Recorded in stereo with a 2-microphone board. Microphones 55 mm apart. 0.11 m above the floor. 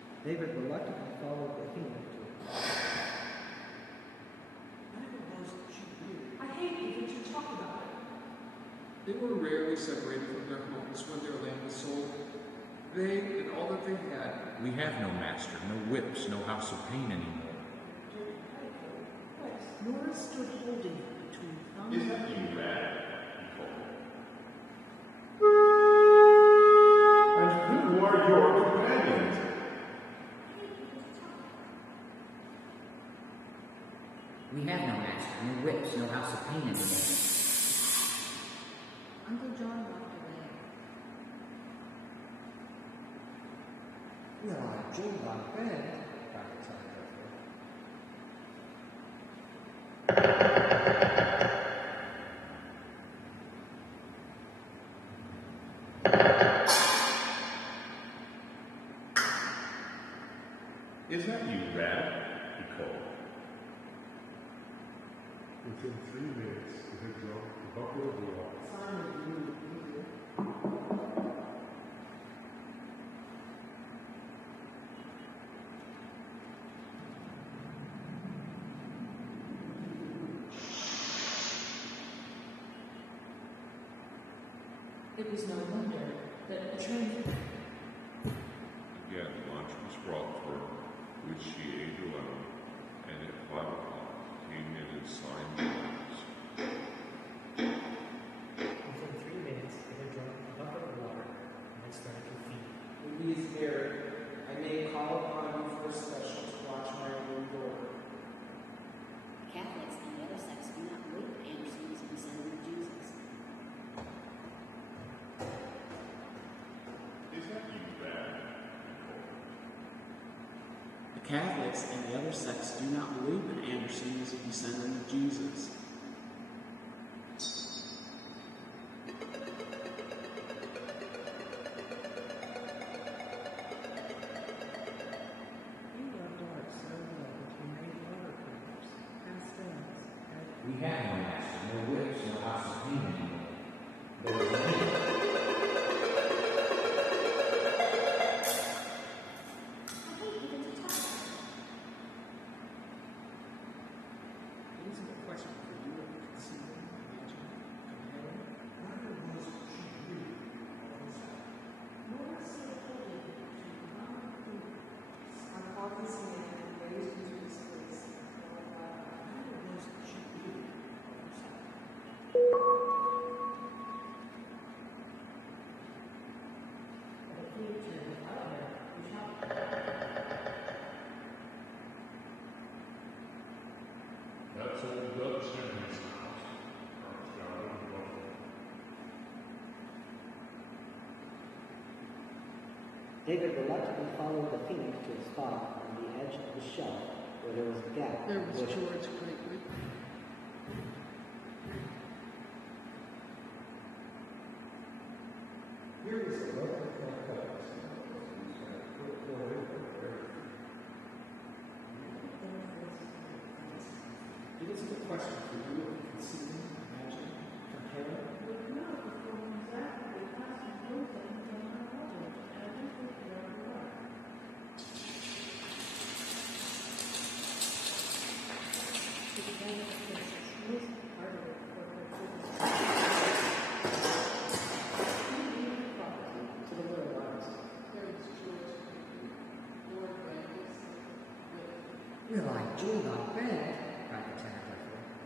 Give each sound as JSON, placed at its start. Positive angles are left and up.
{"t": 0.2, "sound": "a man speaking", "side_deg": -20, "distance_m": 1.1}
{"t": 2.4, "sound": "breathing", "side_deg": -5, "distance_m": 1.5}
{"t": 4.9, "sound": "a man speaking", "side_deg": -10, "distance_m": 2.5}
{"t": 6.4, "sound": "a woman speaking", "side_deg": 15, "distance_m": 4.0}
{"t": 9.1, "sound": "a man speaking", "side_deg": 0, "distance_m": 1.8}
{"t": 14.6, "sound": "a man speaking", "side_deg": 15, "distance_m": 1.1}
{"t": 17.8, "sound": "a woman speaking", "side_deg": -25, "distance_m": 4.0}
{"t": 19.8, "sound": "a woman speaking", "side_deg": -25, "distance_m": 1.6}
{"t": 21.9, "sound": "a man speaking", "side_deg": 10, "distance_m": 4.0}
{"t": 25.4, "sound": "a flute", "side_deg": 30, "distance_m": 1.2}
{"t": 27.4, "sound": "a man speaking", "side_deg": -45, "distance_m": 3.5}
{"t": 30.4, "sound": "a woman speaking", "side_deg": -40, "distance_m": 3.0}
{"t": 34.5, "sound": "a man speaking", "side_deg": -35, "distance_m": 1.6}
{"t": 36.7, "sound": "a hiss", "side_deg": -50, "distance_m": 3.5}
{"t": 39.2, "sound": "a woman speaking", "side_deg": -5, "distance_m": 1.2}
{"t": 44.4, "sound": "a man speaking", "side_deg": -60, "distance_m": 2.0}
{"t": 50.1, "sound": "a bird", "side_deg": -60, "distance_m": 1.0}
{"t": 56.7, "sound": "dishes clattering", "side_deg": 5, "distance_m": 3.0}
{"t": 59.2, "sound": "a clap", "side_deg": 30, "distance_m": 0.9}
{"t": 61.1, "sound": "a man speaking", "side_deg": 35, "distance_m": 1.5}
{"t": 65.6, "sound": "a man speaking", "side_deg": -30, "distance_m": 1.5}
{"t": 68.6, "sound": "a man speaking", "side_deg": 40, "distance_m": 3.0}
{"t": 70.4, "sound": "knocking", "side_deg": -25, "distance_m": 1.7}
{"t": 77.0, "sound": "a whoosh", "side_deg": 0, "distance_m": 1.4}
{"t": 80.5, "sound": "tearing paper", "side_deg": 20, "distance_m": 4.0}
{"t": 85.2, "sound": "a woman speaking", "side_deg": -55, "distance_m": 3.0}
{"t": 87.2, "sound": "a thud", "side_deg": 70, "distance_m": 1.1}
{"t": 89.0, "sound": "a man speaking", "side_deg": -20, "distance_m": 1.2}
{"t": 95.6, "sound": "ticking", "side_deg": -10, "distance_m": 0.7}
{"t": 98.8, "sound": "a man speaking", "side_deg": -15, "distance_m": 2.5}
{"t": 103.0, "sound": "a woman speaking", "side_deg": -35, "distance_m": 3.5}
{"t": 109.4, "sound": "a woman speaking", "side_deg": -5, "distance_m": 2.0}
{"t": 114.0, "sound": "running footsteps", "side_deg": -40, "distance_m": 1.5}
{"t": 117.3, "sound": "a man speaking", "side_deg": -45, "distance_m": 3.0}
{"t": 121.2, "sound": "a woman speaking", "side_deg": 0, "distance_m": 1.2}
{"t": 127.4, "sound": "a bell", "side_deg": 10, "distance_m": 1.9}
{"t": 129.1, "sound": "a ringtone", "side_deg": 0, "distance_m": 1.5}
{"t": 135.9, "sound": "a woman speaking", "side_deg": 30, "distance_m": 1.3}
{"t": 140.6, "sound": "a man speaking", "side_deg": -50, "distance_m": 2.5}
{"t": 144.3, "sound": "a ringtone", "side_deg": -80, "distance_m": 4.0}
{"t": 148.4, "sound": "a camera shutter", "side_deg": -25, "distance_m": 2.5}
{"t": 150.1, "sound": "a woman speaking", "side_deg": 55, "distance_m": 2.5}
{"t": 154.8, "sound": "a man speaking", "side_deg": -5, "distance_m": 1.9}
{"t": 158.8, "sound": "a man speaking", "side_deg": 55, "distance_m": 4.5}
{"t": 162.1, "sound": "a woman speaking", "side_deg": -15, "distance_m": 4.0}
{"t": 165.5, "sound": "a woman speaking", "side_deg": -60, "distance_m": 4.0}
{"t": 169.2, "sound": "a man speaking", "side_deg": 5, "distance_m": 2.5}
{"t": 172.3, "sound": "an alarm", "side_deg": 50, "distance_m": 1.1}
{"t": 177.3, "sound": "a woman speaking", "side_deg": 45, "distance_m": 4.0}
{"t": 179.4, "sound": "a bird", "side_deg": 5, "distance_m": 2.0}
{"t": 184.5, "sound": "a man speaking", "side_deg": -55, "distance_m": 3.0}
{"t": 193.3, "sound": "a man speaking", "side_deg": 10, "distance_m": 2.0}
{"t": 198.3, "sound": "a woman speaking", "side_deg": -25, "distance_m": 1.1}
{"t": 199.7, "sound": "a thud", "side_deg": -75, "distance_m": 5.0}
{"t": 206.0, "sound": "a man speaking", "side_deg": -50, "distance_m": 5.0}
{"t": 211.9, "sound": "a man speaking", "side_deg": 55, "distance_m": 3.0}
{"t": 214.6, "sound": "a man speaking", "side_deg": -25, "distance_m": 3.0}
{"t": 218.4, "sound": "a woman speaking", "side_deg": -45, "distance_m": 2.5}
{"t": 224.8, "sound": "frying", "side_deg": -20, "distance_m": 1.9}
{"t": 229.4, "sound": "a woman speaking", "side_deg": -55, "distance_m": 2.0}
{"t": 232.1, "sound": "a drawer", "side_deg": -65, "distance_m": 2.0}
{"t": 235.3, "sound": "a woman speaking", "side_deg": -55, "distance_m": 4.0}
{"t": 237.9, "sound": "a woman speaking", "side_deg": -70, "distance_m": 5.0}
{"t": 242.2, "sound": "a man speaking", "side_deg": -35, "distance_m": 1.9}